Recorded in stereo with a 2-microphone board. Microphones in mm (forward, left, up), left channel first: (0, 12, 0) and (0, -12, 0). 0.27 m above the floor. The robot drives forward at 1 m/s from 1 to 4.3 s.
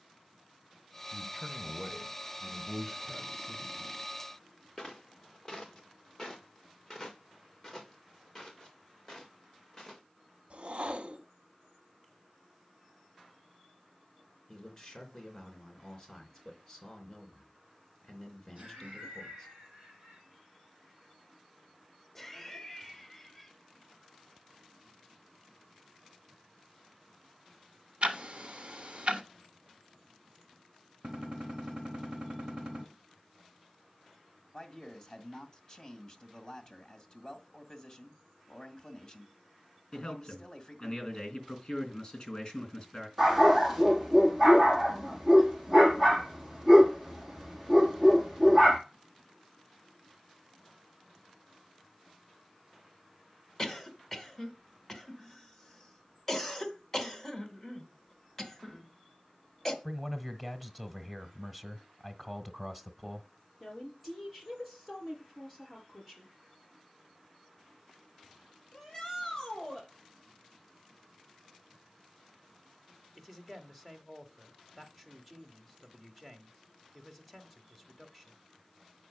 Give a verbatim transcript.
He's turning away when a voice cracks typically. He looked sharply about him on all sides, but saw no one, and then vanished into the forest. Five years had not changed the latter as to wealth or position or inclination. It helped him, and the other day he procured him a situation with Miss Barrett. Bring one of your gadgets over here, Mercer, I called across the pool. No, indeed, you never saw me before, so how could you? No! It is again the same author, that true genius, W. James, who has attempted this reduction.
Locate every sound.
1.1 s a man speaking: 10° right (ahead or behind), 1.6 m; by 4.0 s 5° right (ahead or behind), 2.5 m
4.8 s footsteps: 15° left (ahead or behind), 1.6 m
10.5 s a whoosh: 50° right (ahead or behind), 0.6 m
14.5 s a man speaking: 15° left (ahead or behind), 3.5 m
18.6 s laughter: 45° right (ahead or behind), 4 m
22.1 s laughter: 10° left (ahead or behind), 1.0 m
28.0 s ticking: 50° right (ahead or behind), 1.1 m
31.0 s a gunshot: 40° right (ahead or behind), 3.5 m
34.5 s a man speaking: 25° left (ahead or behind), 2 m
39.9 s a man speaking: 35° left (ahead or behind), 3 m
43.2 s a dog barking: 15° right (ahead or behind), 3 m
53.6 s a cough: 10° left (ahead or behind), 2 m
59.8 s a man speaking: 5° right (ahead or behind), 1.0 m
63.6 s a woman speaking: centre (ahead or behind), 4.5 m
68.7 s a shout: 20° left (ahead or behind), 7.5 m
73.2 s a man speaking: centre (ahead or behind), 1.3 m